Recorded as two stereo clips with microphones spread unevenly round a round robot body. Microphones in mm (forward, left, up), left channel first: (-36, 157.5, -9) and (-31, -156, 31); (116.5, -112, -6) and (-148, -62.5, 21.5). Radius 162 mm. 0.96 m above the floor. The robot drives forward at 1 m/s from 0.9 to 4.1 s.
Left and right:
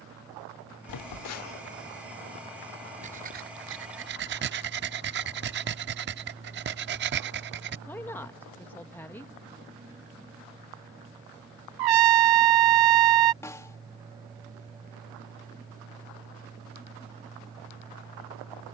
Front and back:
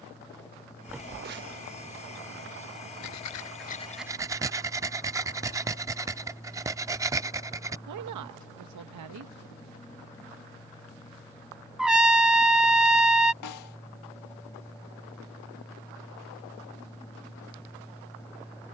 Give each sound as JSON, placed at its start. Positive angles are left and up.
{"t": 0.9, "sound": "a phone buzzing", "azimuth_deg": 90}
{"t": 3.0, "sound": "breathing", "azimuth_deg": -25}
{"t": 7.9, "sound": "a woman speaking", "azimuth_deg": 170}
{"t": 11.8, "sound": "a trumpet", "azimuth_deg": -100}
{"t": 13.4, "sound": "a snare drum", "azimuth_deg": 10}